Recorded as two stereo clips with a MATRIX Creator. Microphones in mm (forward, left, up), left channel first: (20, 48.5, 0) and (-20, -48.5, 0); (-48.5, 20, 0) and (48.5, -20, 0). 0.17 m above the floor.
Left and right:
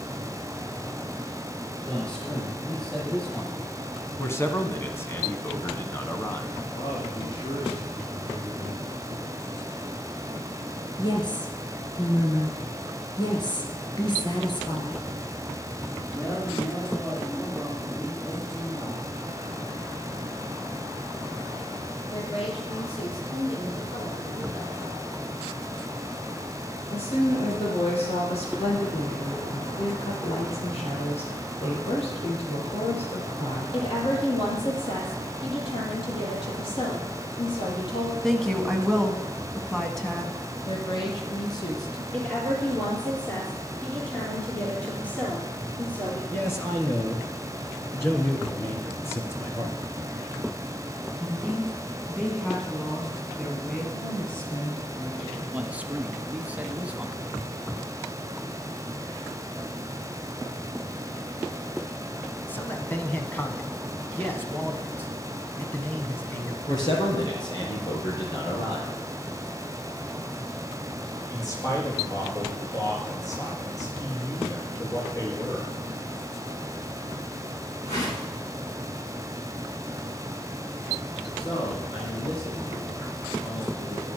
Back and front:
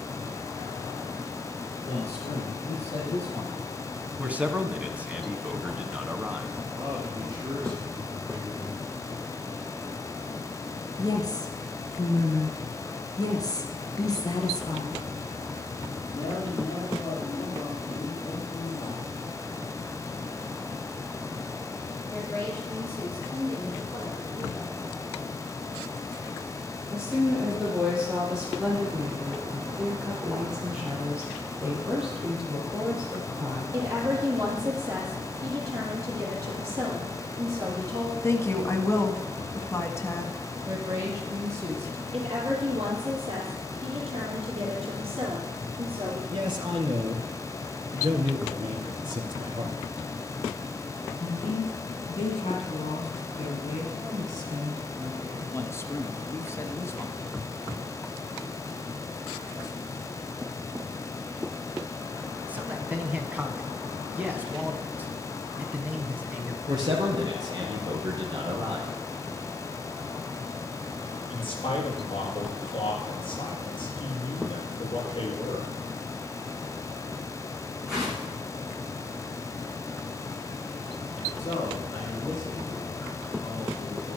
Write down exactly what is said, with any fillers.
For several minutes, Andy Foger did not arrive. Yes, he murmured. Yes, be satisfied. As soon as the boys saw the splendid movement of clear-cut lights and shadows, they burst into a chorus of cries. If ever he won success, he determined to give it to Priscilla, and so he told her. Thank you, I will, replied Tad. Their rage ensued. If ever he won success, he determined to give it to Priscilla, and so he told. Yes, I know. Joe knew it was something hard. They packed along their way from the spring. One spring, we said it was fun. So that thing had conquered. Yes, Walgreens. If the name has angered. For several minutes, Andy Foger did not arrive. In spite of the bottle, cloth, and silence, he knew them for what they were. So, I'm listening.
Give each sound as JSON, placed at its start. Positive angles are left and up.
{"t": 1.9, "sound": "a man speaking", "azimuth_deg": 145, "distance_m": 8.0}
{"t": 4.2, "sound": "a man speaking", "azimuth_deg": 40, "distance_m": 1.3}
{"t": 6.7, "sound": "a man speaking", "azimuth_deg": 35, "distance_m": 6.0}
{"t": 11.0, "sound": "a woman speaking", "azimuth_deg": 110, "distance_m": 2.5}
{"t": 16.1, "sound": "a man speaking", "azimuth_deg": 130, "distance_m": 5.5}
{"t": 22.1, "sound": "a woman speaking", "azimuth_deg": 90, "distance_m": 5.0}
{"t": 26.9, "sound": "a woman speaking", "azimuth_deg": 60, "distance_m": 6.5}
{"t": 33.7, "sound": "a woman speaking", "azimuth_deg": 35, "distance_m": 6.0}
{"t": 38.2, "sound": "a woman speaking", "azimuth_deg": 150, "distance_m": 1.7}
{"t": 40.6, "sound": "a woman speaking", "azimuth_deg": 35, "distance_m": 2.0}
{"t": 42.1, "sound": "a woman speaking", "azimuth_deg": 5, "distance_m": 3.5}
{"t": 46.3, "sound": "a man speaking", "azimuth_deg": 5, "distance_m": 2.0}
{"t": 51.2, "sound": "a man speaking", "azimuth_deg": 150, "distance_m": 5.0}
{"t": 53.9, "sound": "a woman speaking", "azimuth_deg": 30, "distance_m": 4.0}
{"t": 55.5, "sound": "a man speaking", "azimuth_deg": -175, "distance_m": 1.1}
{"t": 62.5, "sound": "a man speaking", "azimuth_deg": 25, "distance_m": 1.4}
{"t": 66.7, "sound": "a man speaking", "azimuth_deg": 25, "distance_m": 3.5}
{"t": 71.3, "sound": "a man speaking", "azimuth_deg": 125, "distance_m": 4.5}
{"t": 77.9, "sound": "a whoosh", "azimuth_deg": 65, "distance_m": 8.5}
{"t": 81.4, "sound": "a man speaking", "azimuth_deg": 100, "distance_m": 7.5}